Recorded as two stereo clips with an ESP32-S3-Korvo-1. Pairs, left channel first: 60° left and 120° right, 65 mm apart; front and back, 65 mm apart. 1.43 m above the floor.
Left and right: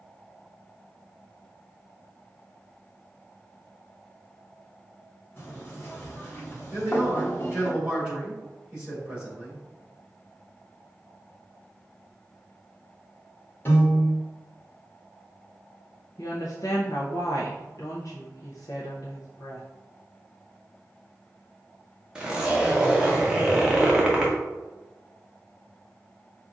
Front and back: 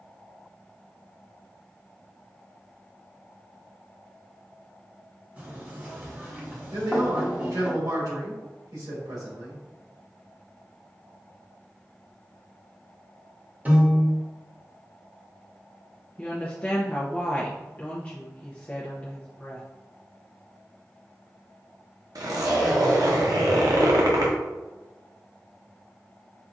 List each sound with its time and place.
5.4 s knocking: 115° left, 1.2 m
6.7 s a man speaking: 170° left, 2.0 m
13.7 s a piano: 115° left, 1.3 m
16.2 s a woman speaking: 60° left, 0.6 m
22.1 s a zipper: 165° left, 0.9 m